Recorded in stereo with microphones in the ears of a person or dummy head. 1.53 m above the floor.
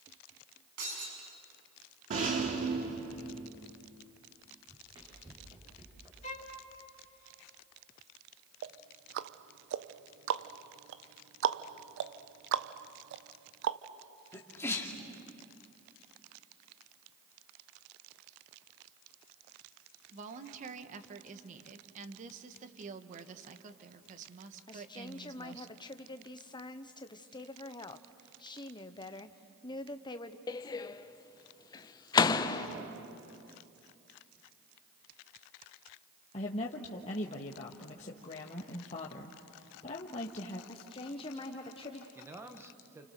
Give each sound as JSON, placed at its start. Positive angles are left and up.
{"t": 0.8, "sound": "breaking glass", "side_deg": -55, "distance_m": 6.5}
{"t": 2.1, "sound": "a rattle", "side_deg": -45, "distance_m": 2.5}
{"t": 4.7, "sound": "running footsteps", "side_deg": -25, "distance_m": 7.0}
{"t": 6.2, "sound": "a violin", "side_deg": 40, "distance_m": 2.5}
{"t": 8.6, "sound": "ticking", "side_deg": -70, "distance_m": 0.8}
{"t": 14.3, "sound": "a sneeze", "side_deg": 15, "distance_m": 3.0}
{"t": 20.1, "sound": "a woman speaking", "side_deg": -45, "distance_m": 1.4}
{"t": 24.7, "sound": "a woman speaking", "side_deg": 25, "distance_m": 0.9}
{"t": 30.5, "sound": "a door slam", "side_deg": 25, "distance_m": 0.7}
{"t": 36.3, "sound": "a woman speaking", "side_deg": 35, "distance_m": 1.4}
{"t": 40.7, "sound": "a woman speaking", "side_deg": 35, "distance_m": 1.0}
{"t": 42.1, "sound": "a man speaking", "side_deg": -15, "distance_m": 1.3}